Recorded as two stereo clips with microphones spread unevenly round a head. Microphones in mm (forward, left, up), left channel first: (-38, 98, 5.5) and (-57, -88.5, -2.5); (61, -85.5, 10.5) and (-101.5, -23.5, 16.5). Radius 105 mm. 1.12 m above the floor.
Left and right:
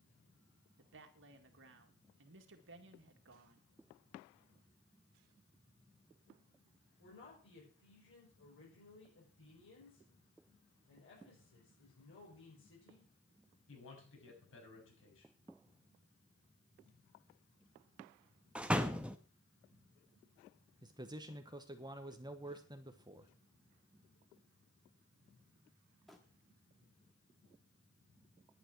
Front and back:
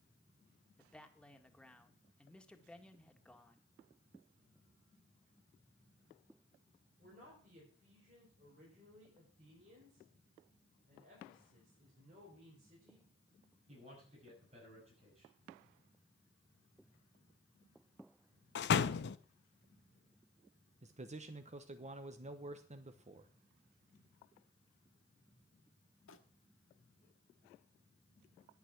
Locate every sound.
0.8 s a man speaking: 105° right, 1.9 m
7.0 s a man speaking: 105° left, 5.5 m
13.7 s a man speaking: 95° left, 7 m
18.6 s a door slam: 10° right, 0.6 m
20.8 s a man speaking: 160° right, 1.0 m
26.1 s crumpling: 5° right, 1.2 m